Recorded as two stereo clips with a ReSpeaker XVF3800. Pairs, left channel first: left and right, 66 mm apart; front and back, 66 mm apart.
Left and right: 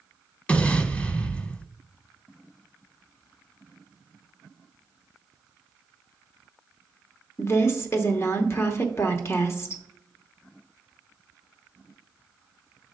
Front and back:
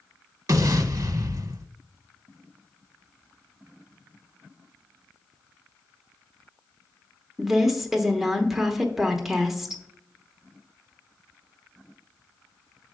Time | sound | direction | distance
0.5 | an explosion | 155° left | 0.6 m
7.4 | a woman speaking | 100° left | 0.9 m